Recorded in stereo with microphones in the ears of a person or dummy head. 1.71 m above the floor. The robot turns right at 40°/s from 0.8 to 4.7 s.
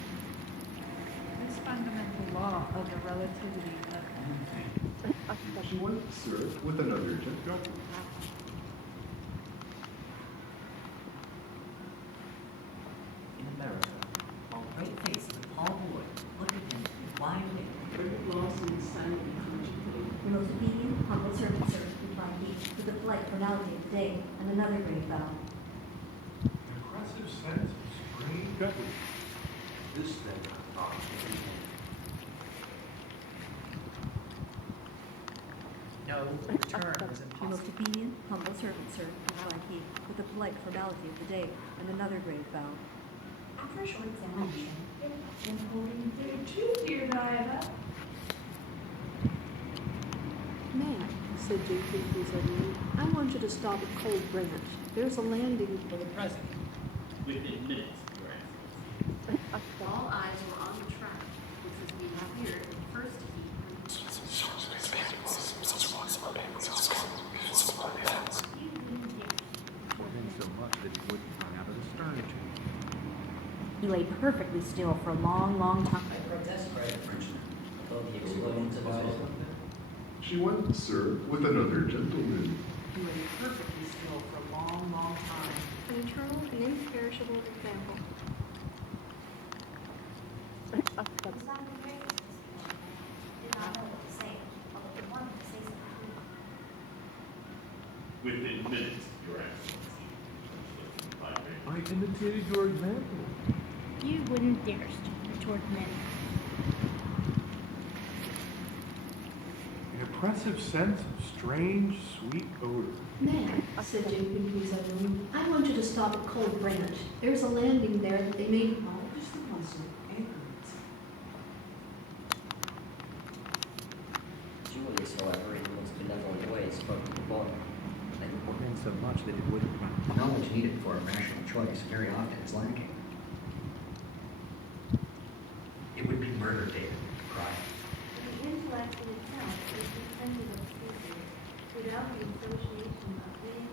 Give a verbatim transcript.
This fundamental law of the relativity of Question one, sir, with another agent. Go. In America, while great faces of Paul Ward look at him with wide awake. Perfect loss and silent consciously. The most obedient, humble servant, sir, replied he, with the polite formality of the day, and another grave bow. Aggressive sense of strange. Go. This thing I thought was no return was impossible. The most obedient, humble servant, sir, replied he, with the polite formality of the day, and another grave bow. After a short examination, in holding their tooth, dear Diana. Ma'am, said J P P suddenly, I want you to stop at Cold Branch. There's a landing for the president. Within minutes, Your Excellency. All eyes were on the track, which was being cleared in the first heat. So much that he wouldn't come out of the stern tube. He lay perfectly still for a long, long time. I protest, Private Frenchman, although the explosions of ours. She went, sir, with another gentleman. He lay perfectly still for a long, long time. An eternal and imperishable example. Did not know what to say, although he wanted to say something. Within minutes, Your Excellency. I imitated your example. You wouldn't dare retort men. An oppressive sense of strange, sweet odor. Ma'am, said J P P suddenly, I want you to stop at Cold Branch. There's a landing there that they made all just the constant anchorage. Julius, however, in the most benevolent way, spoke to the boy. And so much that it wouldn't. Knowledge needed for a rational choice very often is lacking. It would be murder, David, cried. The intellect in itself is dependent on species without the association of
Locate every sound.
1.4 s a woman speaking: 115° left, 1.4 m; by 4.0 s 140° right, 1.4 m
4.1 s a man speaking: 85° left, 3 m; by 5.5 s 65° left (ahead or behind), 3 m
5.6 s a man speaking: 30° right (ahead or behind), 2 m
7.5 s a man speaking: 50° right (ahead or behind), 1.6 m
13.4 s a man speaking: 30° right (ahead or behind), 2 m
14.7 s a man speaking: 65° left (ahead or behind), 2.5 m
18.0 s a woman speaking: 80° right, 4.5 m
20.2 s a woman speaking: 75° right (ahead or behind), 2 m
26.6 s a man speaking: 20° left (ahead or behind), 6.5 m
28.6 s a man speaking: 50° right (ahead or behind), 1.2 m
29.9 s a man speaking: 65° right (ahead or behind), 3 m
36.0 s a man speaking: 60° right (ahead or behind), 1.6 m
37.4 s a woman speaking: 50° right (ahead or behind), 0.8 m
43.6 s a woman speaking: 25° left (ahead or behind), 6 m
45.2 s a woman speaking: 55° right (ahead or behind), 4 m
50.7 s a woman speaking: 15° right (ahead or behind), 0.7 m
55.9 s a man speaking: centre (ahead or behind), 1.7 m
57.2 s a man speaking: 50° right (ahead or behind), 4 m
59.8 s a woman speaking: 65° left (ahead or behind), 3.5 m
63.9 s whispering: 15° left (ahead or behind), 0.8 m
68.5 s a woman speaking: 40° right (ahead or behind), 1.2 m
70.0 s a man speaking: 75° right (ahead or behind), 0.7 m
73.8 s a woman speaking: 10° right (ahead or behind), 0.6 m
76.1 s a man speaking: 65° right (ahead or behind), 5 m
78.2 s a man speaking: 30° right (ahead or behind), 3.5 m
80.2 s a man speaking: 30° left (ahead or behind), 5.5 m
83.0 s a woman speaking: 75° right (ahead or behind), 2.5 m
85.9 s a woman speaking: 80° left, 0.9 m
91.3 s a woman speaking: 65° right (ahead or behind), 5 m
98.2 s a man speaking: 70° right (ahead or behind), 3 m
101.7 s a man speaking: 10° left (ahead or behind), 1.0 m
104.0 s a woman speaking: 40° left (ahead or behind), 0.6 m
109.9 s a man speaking: 40° right (ahead or behind), 1.4 m
113.2 s a woman speaking: 70° right (ahead or behind), 3.5 m
118.8 s a woman speaking: 50° left (ahead or behind), 2 m
124.7 s a man speaking: 30° left (ahead or behind), 3 m
128.5 s a man speaking: 50° right (ahead or behind), 0.9 m
130.1 s a man speaking: 60° left (ahead or behind), 2 m
136.0 s a man speaking: 5° left (ahead or behind), 5.5 m
138.2 s a woman speaking: 55° right (ahead or behind), 1.7 m